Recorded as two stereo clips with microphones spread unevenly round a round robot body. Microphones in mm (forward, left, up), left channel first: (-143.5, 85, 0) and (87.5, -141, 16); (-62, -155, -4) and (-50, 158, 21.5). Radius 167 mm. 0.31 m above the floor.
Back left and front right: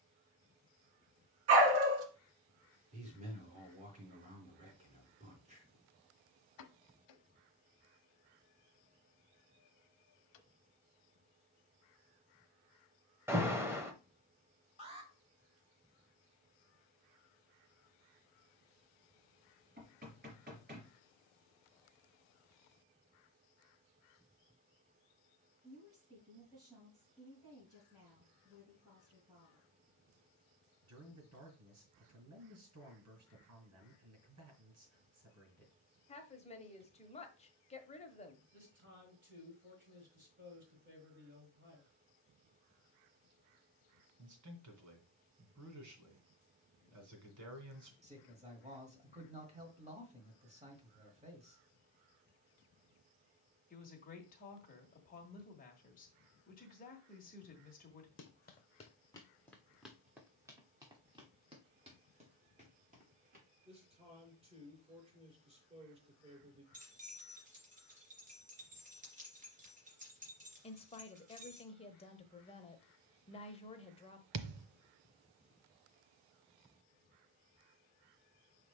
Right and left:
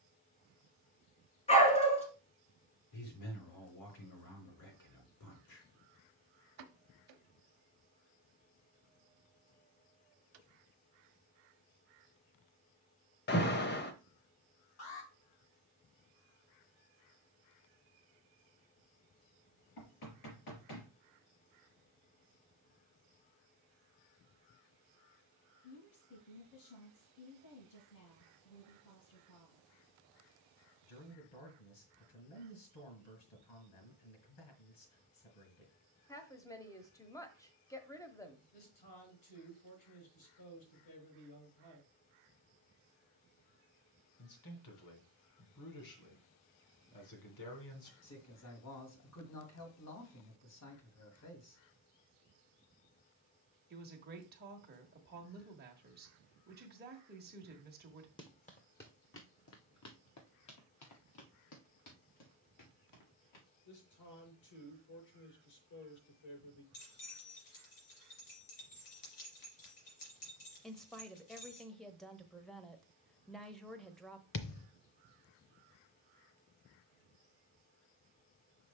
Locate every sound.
1.5 s a dog barking: 20° right, 1.3 m
2.9 s a man speaking: 115° right, 4.5 m
6.6 s a pop: 125° left, 1.0 m
13.3 s an alarm: 125° right, 1.2 m
14.8 s an alarm: 115° right, 3.5 m
19.8 s knocking: 105° right, 4 m
25.6 s a woman speaking: 125° right, 4 m
30.8 s a man speaking: 85° right, 3.5 m
36.1 s a woman speaking: 165° right, 1.2 m
38.5 s a man speaking: 100° right, 5 m
44.2 s a man speaking: 80° right, 2.5 m
48.0 s a man speaking: 115° right, 2 m
53.7 s a woman speaking: 115° left, 1.3 m
58.2 s running footsteps: 170° right, 1.2 m; by 63.5 s 110° right, 4 m
63.6 s a man speaking: 115° right, 4.5 m
66.7 s keys jangling: 110° right, 3 m
70.6 s a woman speaking: 175° right, 1.0 m
74.3 s a thud: 70° right, 0.6 m